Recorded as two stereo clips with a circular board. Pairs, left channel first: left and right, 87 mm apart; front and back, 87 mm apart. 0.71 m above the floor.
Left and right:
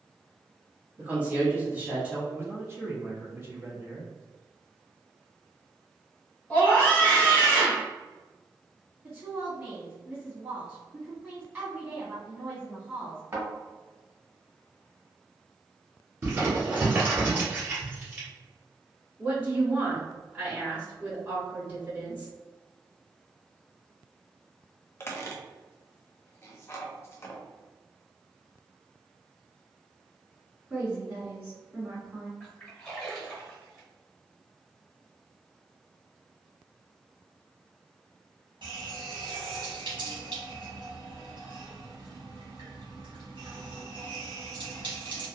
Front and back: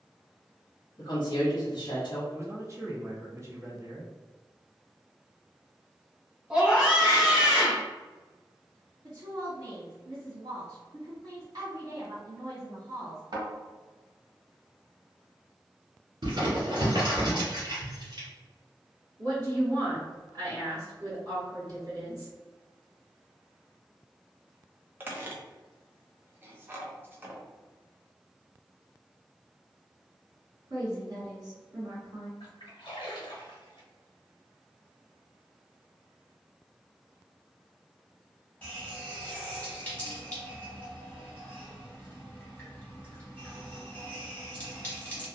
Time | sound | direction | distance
1.0 | a woman speaking | 15° right | 1.0 m
2.3 | a man speaking | 140° right | 0.8 m
6.5 | a scream | 120° left | 0.9 m
9.0 | a woman speaking | 155° right | 2.0 m
13.3 | a thud | 150° right | 1.6 m
16.2 | crumpling | 155° right | 1.4 m
19.2 | a woman speaking | 160° right | 1.8 m
25.0 | a squeak | 130° left | 0.6 m
30.7 | a woman speaking | 160° right | 1.9 m
32.4 | a splash | 10° left | 1.0 m
38.6 | a running tap | 75° right | 1.2 m